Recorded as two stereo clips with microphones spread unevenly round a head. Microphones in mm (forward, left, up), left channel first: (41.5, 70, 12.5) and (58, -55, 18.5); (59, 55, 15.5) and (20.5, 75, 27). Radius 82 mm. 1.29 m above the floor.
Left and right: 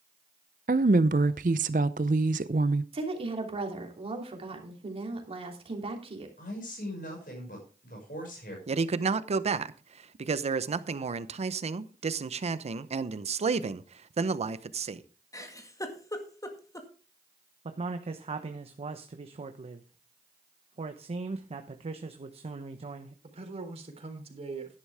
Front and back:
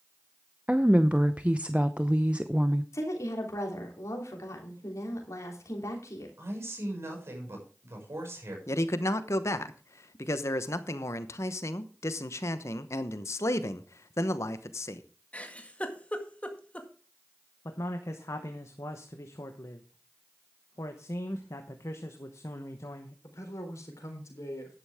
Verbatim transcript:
I remember a piece about the leaves at warming. Say that you had a brother, long forgotten, who now at last came back to you. Yet he could not go back, because there is nothing more enticing, disenchanting, and enslaving than the life at sea. But Monica's happiness was to be short lived, for it seemed that Patricius would soon rejoin him. The peddler was to come today at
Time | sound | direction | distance
0.7 | a woman speaking | 125° right | 0.6 m
2.9 | a woman speaking | 40° right | 3 m
6.4 | a man speaking | 135° left | 6 m
8.7 | a man speaking | 45° right | 0.9 m
15.3 | a giggle | 35° left | 2.0 m
17.6 | a man speaking | 40° right | 1.0 m
23.2 | a man speaking | 45° right | 3.5 m